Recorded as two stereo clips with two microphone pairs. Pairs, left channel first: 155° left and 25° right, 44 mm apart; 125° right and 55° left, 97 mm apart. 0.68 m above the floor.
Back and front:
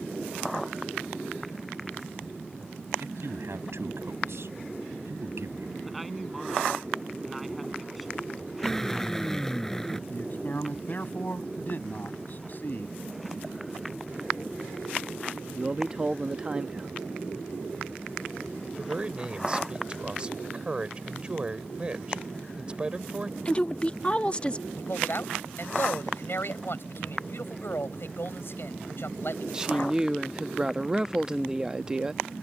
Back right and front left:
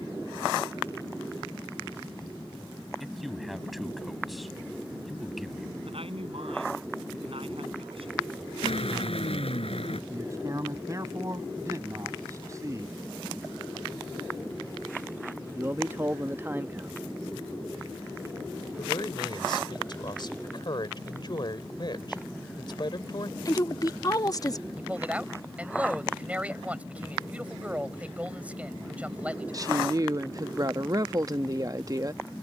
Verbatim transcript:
If you have two coats, it will give you. But I knew Mark, and I had to check. The experiment, therefore, did not succeed. You will be told when the time comes. The very name speaks to us of courage and joy, which, in spite of Dorothy, and it would be almost as... He pulled it out, and lo, the canary at once became a beautiful girl with a golden skin who jumped lightly. She knew and had rather reveled in the idea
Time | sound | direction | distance
3.0 | a man speaking | 35° right | ?
5.8 | a woman speaking | 65° left | ?
8.6 | a drill | 125° right | ?
10.1 | a man speaking | 110° left | ?
15.5 | a man speaking | 15° left | ?
18.8 | a man speaking | 90° right | ?
23.4 | a woman speaking | 150° right | ?
24.8 | a man speaking | 130° left | ?
29.5 | a woman speaking | 40° left | ?